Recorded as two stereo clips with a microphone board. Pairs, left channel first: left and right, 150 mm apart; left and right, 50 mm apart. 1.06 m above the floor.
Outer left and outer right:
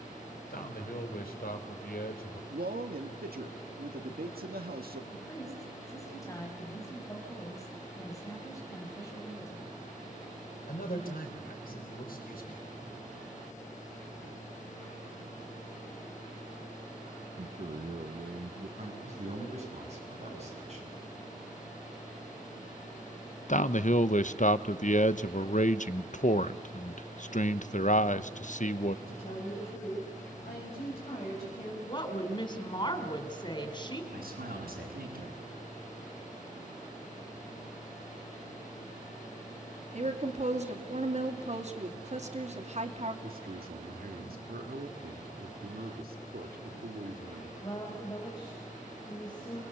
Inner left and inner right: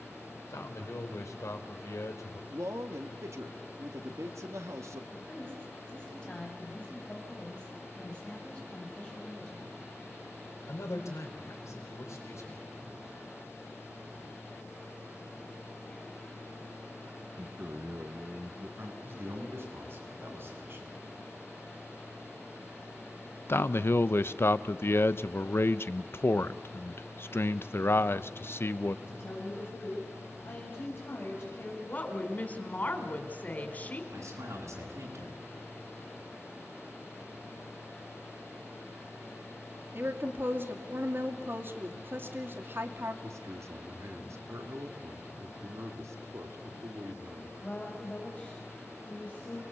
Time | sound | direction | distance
0.5 | a man speaking | 80° left | 3.5 m
2.5 | a man speaking | 85° right | 1.5 m
5.1 | a woman speaking | 20° left (ahead or behind) | 7.5 m
10.7 | a man speaking | 70° left (ahead or behind) | 5 m
17.4 | a man speaking | 60° right (ahead or behind) | 1.4 m
18.8 | a man speaking | 45° right (ahead or behind) | 8 m
23.5 | a man speaking | 55° left (ahead or behind) | 0.9 m
29.1 | a woman speaking | 45° left (ahead or behind) | 7 m
31.8 | a woman speaking | 30° left (ahead or behind) | 4 m
34.1 | a man speaking | 75° right (ahead or behind) | 8.5 m
39.9 | a woman speaking | 50° right (ahead or behind) | 2.5 m
43.2 | a man speaking | 75° right (ahead or behind) | 3 m
47.6 | a woman speaking | 30° left (ahead or behind) | 5 m